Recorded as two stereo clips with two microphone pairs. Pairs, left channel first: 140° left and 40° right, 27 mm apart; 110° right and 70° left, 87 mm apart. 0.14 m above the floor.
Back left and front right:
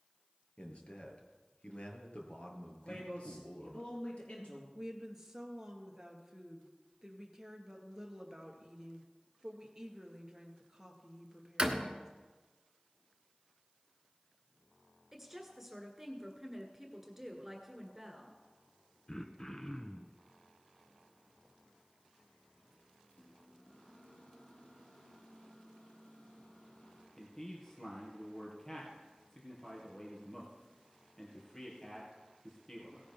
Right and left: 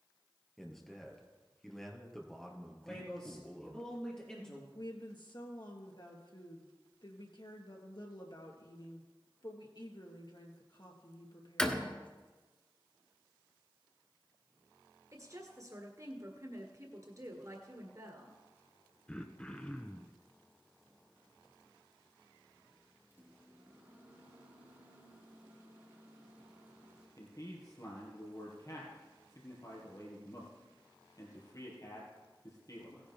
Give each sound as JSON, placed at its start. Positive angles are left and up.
{"t": 0.6, "sound": "a man speaking", "azimuth_deg": 165, "distance_m": 2.0}
{"t": 2.8, "sound": "a man speaking", "azimuth_deg": 170, "distance_m": 3.0}
{"t": 4.8, "sound": "a woman speaking", "azimuth_deg": -115, "distance_m": 2.0}
{"t": 11.6, "sound": "a door slam", "azimuth_deg": -35, "distance_m": 1.2}
{"t": 15.1, "sound": "a woman speaking", "azimuth_deg": 40, "distance_m": 1.6}
{"t": 19.1, "sound": "throat clearing", "azimuth_deg": -175, "distance_m": 0.9}
{"t": 23.1, "sound": "a microwave", "azimuth_deg": 140, "distance_m": 3.0}
{"t": 27.2, "sound": "a man speaking", "azimuth_deg": -155, "distance_m": 2.5}